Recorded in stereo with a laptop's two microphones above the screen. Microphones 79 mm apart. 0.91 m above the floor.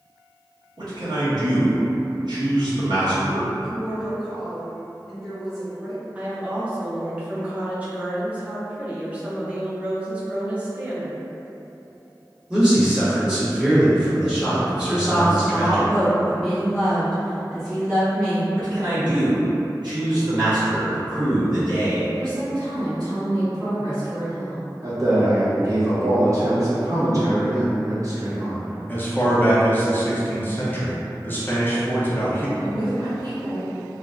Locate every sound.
0.8 s a man speaking: 60° right (ahead or behind), 1.2 m
3.6 s a woman speaking: 5° right (ahead or behind), 1.0 m
6.2 s a woman speaking: 20° right (ahead or behind), 0.5 m
12.5 s a man speaking: 10° right (ahead or behind), 1.0 m
14.9 s a woman speaking: centre (ahead or behind), 0.7 m
18.5 s a man speaking: 65° right (ahead or behind), 1.2 m
22.2 s a woman speaking: 55° right (ahead or behind), 1.6 m
24.8 s a man speaking: 45° right (ahead or behind), 1.0 m
28.9 s a man speaking: 25° left (ahead or behind), 0.6 m
32.6 s a woman speaking: 60° right (ahead or behind), 1.2 m